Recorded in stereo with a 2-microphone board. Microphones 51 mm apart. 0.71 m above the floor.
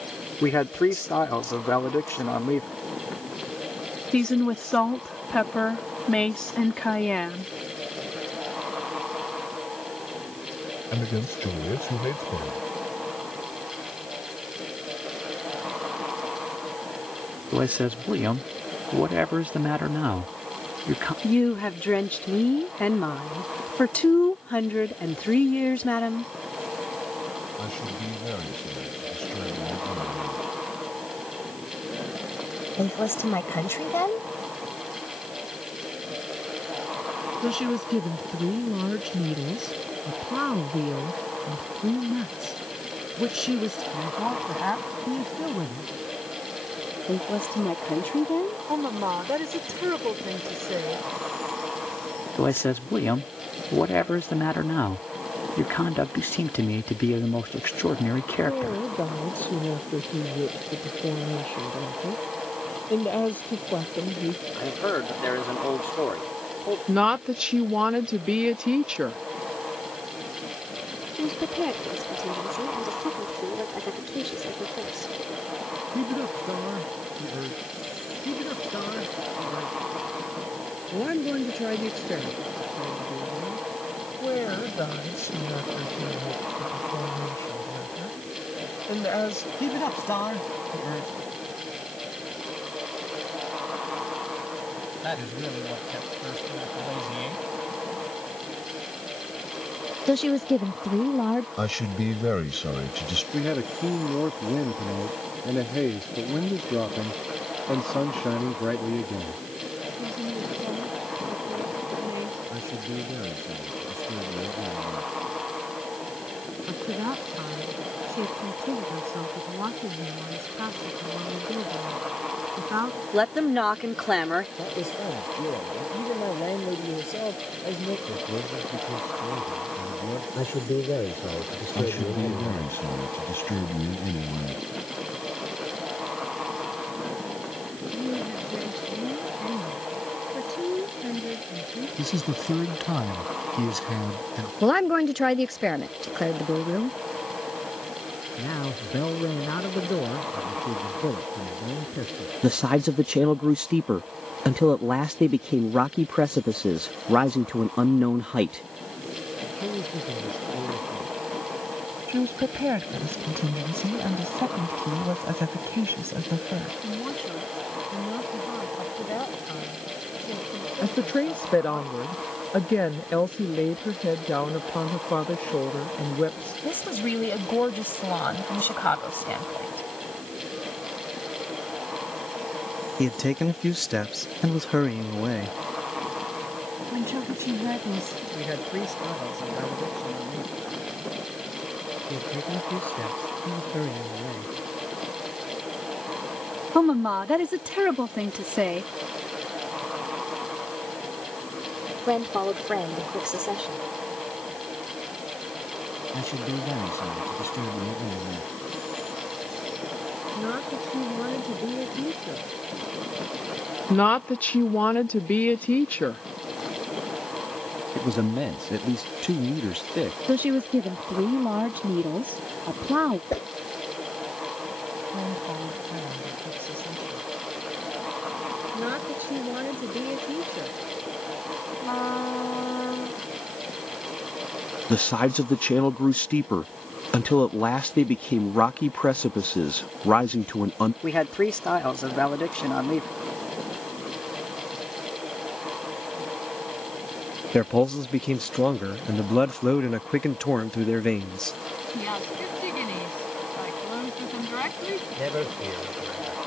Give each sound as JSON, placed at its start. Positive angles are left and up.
{"t": 0.4, "sound": "a man speaking", "side_deg": 55}
{"t": 4.1, "sound": "a woman speaking", "side_deg": 15}
{"t": 10.9, "sound": "a man speaking", "side_deg": 75}
{"t": 17.5, "sound": "a man speaking", "side_deg": -35}
{"t": 21.2, "sound": "a woman speaking", "side_deg": 35}
{"t": 27.6, "sound": "a man speaking", "side_deg": 15}
{"t": 32.8, "sound": "a woman speaking", "side_deg": 60}
{"t": 37.4, "sound": "a woman speaking", "side_deg": -10}
{"t": 43.9, "sound": "a man speaking", "side_deg": 10}
{"t": 47.1, "sound": "a woman speaking", "side_deg": 40}
{"t": 48.7, "sound": "a woman speaking", "side_deg": -70}
{"t": 52.4, "sound": "a man speaking", "side_deg": 50}
{"t": 58.4, "sound": "a woman speaking", "side_deg": 30}
{"t": 64.5, "sound": "a man speaking", "side_deg": 50}
{"t": 66.9, "sound": "a woman speaking", "side_deg": -15}
{"t": 71.1, "sound": "a woman speaking", "side_deg": -5}
{"t": 75.9, "sound": "a man speaking", "side_deg": -60}
{"t": 78.2, "sound": "a man speaking", "side_deg": 50}
{"t": 80.9, "sound": "a woman speaking", "side_deg": 10}
{"t": 84.2, "sound": "a woman speaking", "side_deg": 75}
{"t": 89.6, "sound": "a man speaking", "side_deg": 55}
{"t": 95.0, "sound": "a man speaking", "side_deg": 10}
{"t": 100.1, "sound": "a woman speaking", "side_deg": 0}
{"t": 101.6, "sound": "a man speaking", "side_deg": -5}
{"t": 103.3, "sound": "a man speaking", "side_deg": 5}
{"t": 110.0, "sound": "a woman speaking", "side_deg": -75}
{"t": 112.5, "sound": "a man speaking", "side_deg": -75}
{"t": 116.7, "sound": "a woman speaking", "side_deg": -65}
{"t": 123.1, "sound": "a woman speaking", "side_deg": -5}
{"t": 124.6, "sound": "a man speaking", "side_deg": 80}
{"t": 128.1, "sound": "a man speaking", "side_deg": 85}
{"t": 130.3, "sound": "a man speaking", "side_deg": 70}
{"t": 131.8, "sound": "a man speaking", "side_deg": 55}
{"t": 137.9, "sound": "a woman speaking", "side_deg": 5}
{"t": 142.0, "sound": "a man speaking", "side_deg": -5}
{"t": 144.6, "sound": "a woman speaking", "side_deg": 0}
{"t": 148.4, "sound": "a man speaking", "side_deg": 85}
{"t": 152.4, "sound": "a man speaking", "side_deg": -20}
{"t": 159.4, "sound": "a man speaking", "side_deg": 20}
{"t": 162.1, "sound": "a woman speaking", "side_deg": -55}
{"t": 166.8, "sound": "a woman speaking", "side_deg": 20}
{"t": 168.8, "sound": "a woman speaking", "side_deg": 55}
{"t": 170.8, "sound": "a woman speaking", "side_deg": 25}
{"t": 176.6, "sound": "a woman speaking", "side_deg": 40}
{"t": 183.0, "sound": "a man speaking", "side_deg": -5}
{"t": 186.9, "sound": "a woman speaking", "side_deg": -60}
{"t": 188.3, "sound": "a man speaking", "side_deg": 5}
{"t": 192.1, "sound": "a man speaking", "side_deg": 35}
{"t": 196.8, "sound": "a woman speaking", "side_deg": -30}
{"t": 202.1, "sound": "a woman speaking", "side_deg": -15}
{"t": 206.1, "sound": "a man speaking", "side_deg": 80}
{"t": 210.3, "sound": "a woman speaking", "side_deg": -5}
{"t": 213.9, "sound": "a woman speaking", "side_deg": 30}
{"t": 217.9, "sound": "a man speaking", "side_deg": -15}
{"t": 220.3, "sound": "a woman speaking", "side_deg": -45}
{"t": 223.3, "sound": "a whoosh", "side_deg": 75}
{"t": 225.1, "sound": "a woman speaking", "side_deg": -50}
{"t": 228.7, "sound": "a woman speaking", "side_deg": -35}
{"t": 231.8, "sound": "a trumpet", "side_deg": 70}
{"t": 234.9, "sound": "a man speaking", "side_deg": 25}
{"t": 241.0, "sound": "a man speaking", "side_deg": 25}
{"t": 247.5, "sound": "a man speaking", "side_deg": 10}
{"t": 251.9, "sound": "a woman speaking", "side_deg": 40}
{"t": 255.2, "sound": "a man speaking", "side_deg": -25}